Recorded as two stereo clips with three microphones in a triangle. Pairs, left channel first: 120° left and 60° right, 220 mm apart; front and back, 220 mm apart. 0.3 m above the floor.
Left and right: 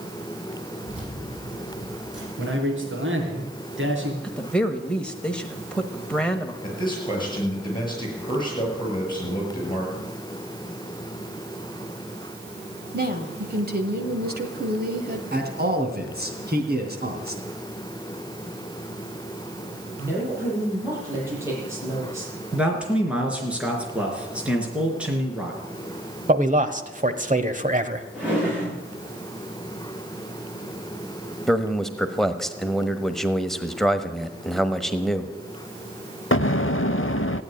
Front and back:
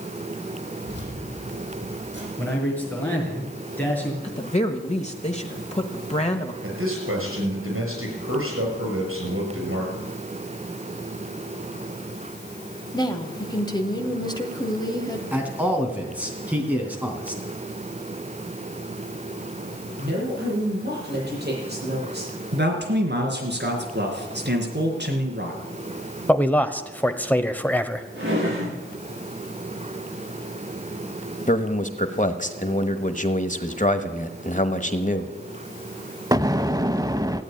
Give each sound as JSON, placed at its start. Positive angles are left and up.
{"t": 0.9, "sound": "keys jangling", "azimuth_deg": -145, "distance_m": 7.0}
{"t": 2.4, "sound": "a man speaking", "azimuth_deg": -85, "distance_m": 6.0}
{"t": 4.2, "sound": "a woman speaking", "azimuth_deg": 35, "distance_m": 1.1}
{"t": 6.6, "sound": "a man speaking", "azimuth_deg": -170, "distance_m": 7.0}
{"t": 12.9, "sound": "a woman speaking", "azimuth_deg": -65, "distance_m": 1.9}
{"t": 15.3, "sound": "a man speaking", "azimuth_deg": -95, "distance_m": 3.0}
{"t": 20.0, "sound": "a woman speaking", "azimuth_deg": -140, "distance_m": 9.0}
{"t": 22.5, "sound": "a man speaking", "azimuth_deg": -145, "distance_m": 3.5}
{"t": 26.3, "sound": "a man speaking", "azimuth_deg": -80, "distance_m": 1.1}
{"t": 28.1, "sound": "a drawer", "azimuth_deg": -145, "distance_m": 10.0}
{"t": 31.5, "sound": "a man speaking", "azimuth_deg": 30, "distance_m": 1.2}
{"t": 36.3, "sound": "an explosion", "azimuth_deg": 110, "distance_m": 0.6}